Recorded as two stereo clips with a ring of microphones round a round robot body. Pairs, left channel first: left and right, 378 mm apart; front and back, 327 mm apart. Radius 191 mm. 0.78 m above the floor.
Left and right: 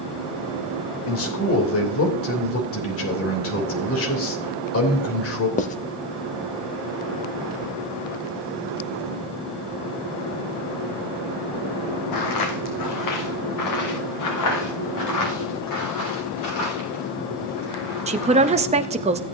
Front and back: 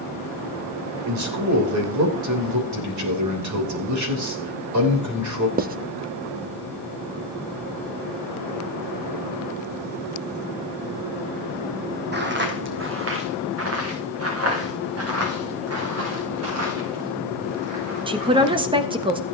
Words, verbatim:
In school, they looked and looked at each other until delicious, uncontrollable. She put on her spectacles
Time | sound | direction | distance
1.1 | a man speaking | 145° left | 3.5 m
5.6 | writing | 145° left | 0.5 m
12.1 | footsteps | 120° left | 2 m
18.1 | a man speaking | 130° right | 0.7 m